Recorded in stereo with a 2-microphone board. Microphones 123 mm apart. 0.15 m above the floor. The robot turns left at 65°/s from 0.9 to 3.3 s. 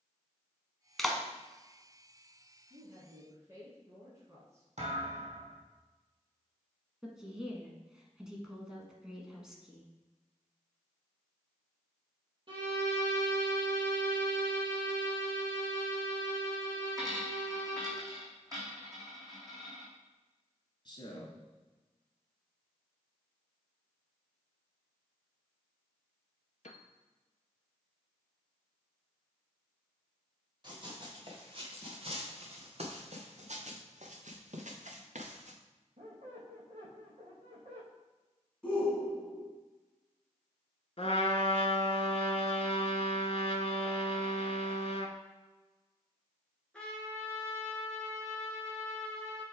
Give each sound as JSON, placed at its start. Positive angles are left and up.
{"t": 1.0, "sound": "a clap", "side_deg": 0, "distance_m": 0.8}
{"t": 2.7, "sound": "a woman speaking", "azimuth_deg": -20, "distance_m": 1.8}
{"t": 4.8, "sound": "a thud", "side_deg": -65, "distance_m": 3.0}
{"t": 7.0, "sound": "a woman speaking", "side_deg": -5, "distance_m": 1.3}
{"t": 12.5, "sound": "a violin", "side_deg": -40, "distance_m": 2.5}
{"t": 17.0, "sound": "a dropped coin", "side_deg": -30, "distance_m": 2.5}
{"t": 20.9, "sound": "a man speaking", "side_deg": 40, "distance_m": 1.6}
{"t": 26.6, "sound": "a piano", "side_deg": 75, "distance_m": 0.6}
{"t": 30.6, "sound": "running footsteps", "side_deg": -40, "distance_m": 2.5}
{"t": 36.0, "sound": "a squeak", "side_deg": -60, "distance_m": 2.5}
{"t": 38.6, "sound": "a shout", "side_deg": 10, "distance_m": 1.3}
{"t": 41.0, "sound": "a trumpet", "side_deg": 55, "distance_m": 0.8}
{"t": 46.7, "sound": "a trumpet", "side_deg": 10, "distance_m": 1.8}